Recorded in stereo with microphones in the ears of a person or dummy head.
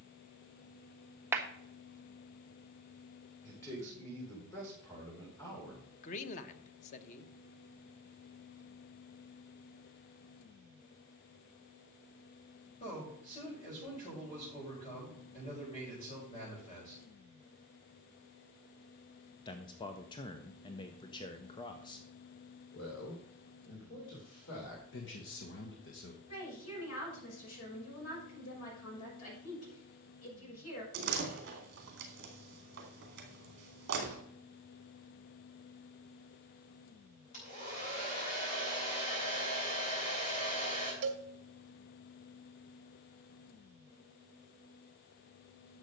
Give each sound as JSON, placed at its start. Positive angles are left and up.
{"t": 1.3, "sound": "a clap", "side_deg": -10, "distance_m": 1.2}
{"t": 3.4, "sound": "a man speaking", "side_deg": 15, "distance_m": 4.0}
{"t": 6.0, "sound": "a man speaking", "side_deg": 40, "distance_m": 1.0}
{"t": 12.8, "sound": "a man speaking", "side_deg": 40, "distance_m": 5.0}
{"t": 19.4, "sound": "a man speaking", "side_deg": 25, "distance_m": 0.7}
{"t": 22.7, "sound": "a man speaking", "side_deg": 85, "distance_m": 3.5}
{"t": 24.9, "sound": "a man speaking", "side_deg": 60, "distance_m": 1.3}
{"t": 26.3, "sound": "a woman speaking", "side_deg": 85, "distance_m": 6.5}
{"t": 30.9, "sound": "a door slam", "side_deg": -55, "distance_m": 2.5}
{"t": 37.3, "sound": "a hair dryer", "side_deg": 35, "distance_m": 5.5}
{"t": 41.0, "sound": "a cowbell", "side_deg": -60, "distance_m": 1.2}